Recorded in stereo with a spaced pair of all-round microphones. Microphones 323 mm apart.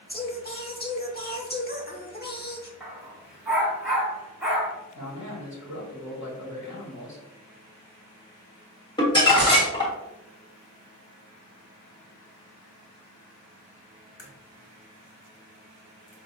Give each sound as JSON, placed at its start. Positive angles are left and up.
{"t": 0.1, "sound": "singing", "side_deg": 30, "distance_m": 0.8}
{"t": 2.8, "sound": "a dog barking", "side_deg": -5, "distance_m": 1.2}
{"t": 5.0, "sound": "a man speaking", "side_deg": 55, "distance_m": 1.7}
{"t": 9.0, "sound": "crumpling", "side_deg": 15, "distance_m": 1.4}
{"t": 14.2, "sound": "a crack", "side_deg": 60, "distance_m": 1.3}